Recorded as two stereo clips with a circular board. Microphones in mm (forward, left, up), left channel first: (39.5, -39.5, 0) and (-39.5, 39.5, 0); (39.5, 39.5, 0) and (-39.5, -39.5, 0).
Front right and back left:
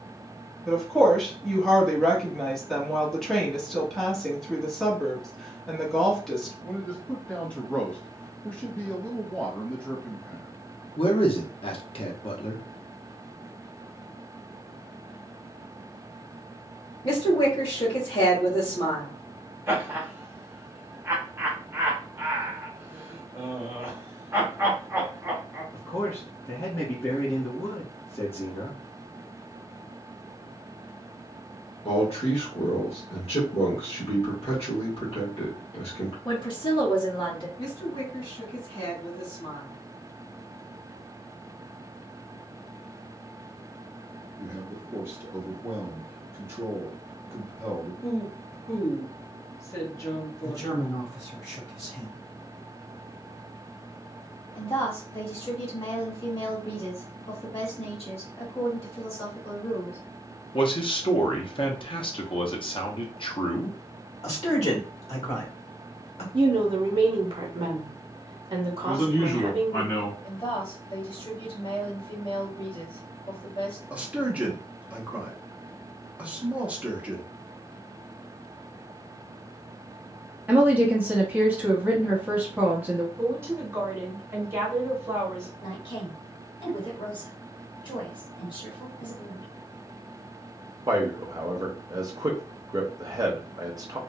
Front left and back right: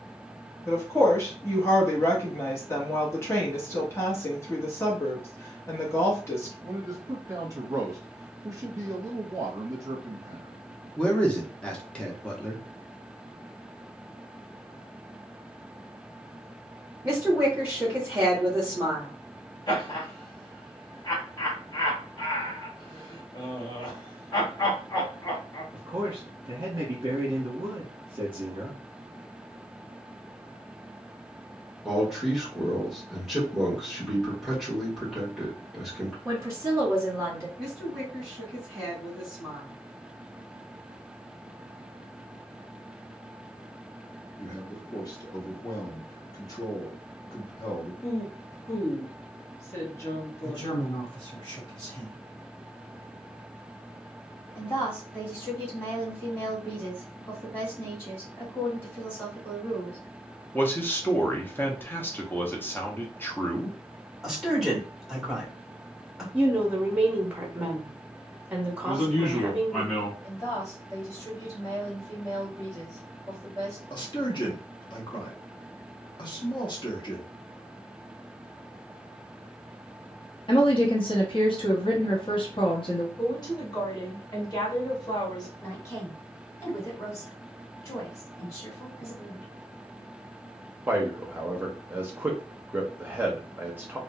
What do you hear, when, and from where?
0.7 s a woman speaking: 35° left, 0.9 m
6.6 s a man speaking: 110° right, 1.0 m
11.0 s a man speaking: 30° right, 0.8 m
17.0 s a woman speaking: 65° right, 1.5 m
19.7 s laughter: 75° left, 1.3 m
25.7 s a man speaking: 90° right, 1.2 m
31.9 s a man speaking: 45° right, 1.2 m
36.2 s a woman speaking: 75° right, 1.5 m
37.6 s a woman speaking: 45° right, 1.8 m
44.4 s a man speaking: 80° left, 0.9 m
48.0 s a woman speaking: straight ahead, 0.9 m
50.4 s a man speaking: 10° left, 1.4 m
54.5 s a woman speaking: 20° right, 2.0 m
60.5 s a man speaking: 20° right, 0.7 m
64.2 s a man speaking: 45° right, 1.5 m
66.3 s a woman speaking: 150° left, 0.7 m
68.8 s a man speaking: 30° right, 1.1 m
70.2 s a woman speaking: 10° right, 1.6 m
73.9 s a man speaking: 60° left, 1.0 m
80.5 s a woman speaking: 65° left, 0.8 m
83.2 s a woman speaking: 75° left, 1.3 m
85.6 s a woman speaking: 15° right, 2.0 m
90.9 s a man speaking: 165° left, 0.6 m